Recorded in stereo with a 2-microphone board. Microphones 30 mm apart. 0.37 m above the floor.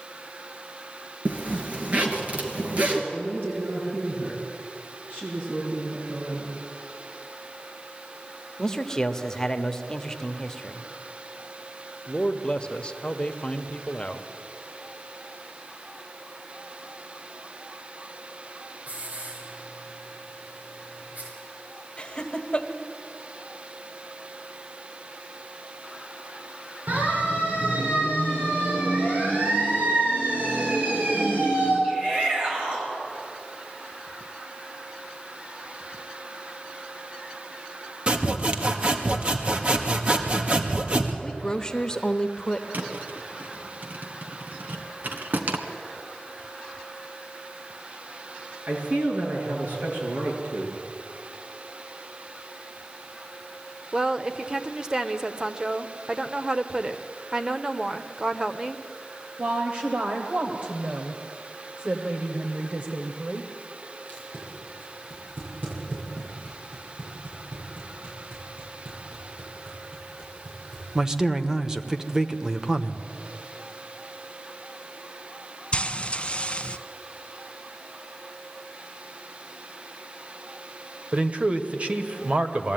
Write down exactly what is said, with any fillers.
Mister Chills has had a most interesting history. Lord bless us, how they find people out. Grocers only put I feel that I have a special right to. Well, if you can't understand me, said Sancho, I don't know how to put it. I know no more. God help me. Why should I want to know? Said Lady Henry disdainfully. My staring eyes are fixed vacantly upon him. But in truth, the chief mark of our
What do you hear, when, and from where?
1.2 s a zipper: 45° right (ahead or behind), 2.5 m
3.1 s a woman speaking: 55° right (ahead or behind), 6.5 m
8.6 s a man speaking: 20° left (ahead or behind), 1.2 m
12.1 s a man speaking: 30° left (ahead or behind), 1.0 m
18.9 s a hiss: 65° right (ahead or behind), 7 m
22.0 s laughter: 35° left (ahead or behind), 1.6 m
26.9 s a siren: 65° right (ahead or behind), 8 m; by 31.7 s 70° right (ahead or behind), 14.5 m
31.8 s a shout: 50° right (ahead or behind), 6.5 m
38.1 s sawing: 45° right (ahead or behind), 1.9 m
41.2 s a woman speaking: 20° left (ahead or behind), 1.0 m
42.7 s a thud: 70° right (ahead or behind), 1.6 m
48.7 s a man speaking: 80° right, 5.5 m
53.9 s a woman speaking: 20° right (ahead or behind), 0.9 m
59.4 s a woman speaking: 50° right (ahead or behind), 1.4 m
64.1 s tape being pulled: 65° right (ahead or behind), 10 m
71.0 s a man speaking: 20° right (ahead or behind), 0.9 m
75.7 s frying: 35° left (ahead or behind), 0.7 m
81.1 s a man speaking: 45° right (ahead or behind), 1.3 m